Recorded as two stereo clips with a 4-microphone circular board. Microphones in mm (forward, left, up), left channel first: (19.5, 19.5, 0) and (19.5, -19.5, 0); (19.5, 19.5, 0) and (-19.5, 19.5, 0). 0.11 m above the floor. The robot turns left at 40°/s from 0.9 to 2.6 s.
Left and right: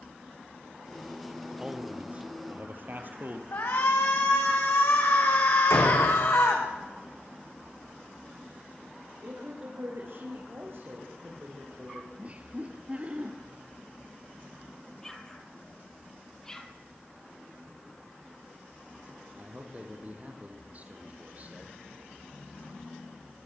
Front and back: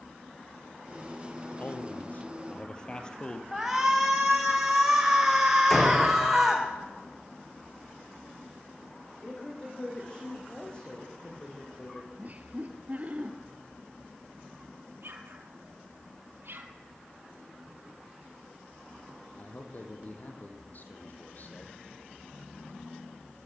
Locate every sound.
1.6 s a man speaking: 20° right, 3 m; by 3.4 s 60° right, 3 m
3.5 s a shout: 100° left, 8.5 m
5.7 s a door slam: 85° left, 4 m
9.2 s a woman speaking: 65° right, 7 m
12.2 s laughter: 140° right, 2.5 m
15.0 s an explosion: 165° left, 2.5 m
19.4 s a man speaking: 40° right, 4.5 m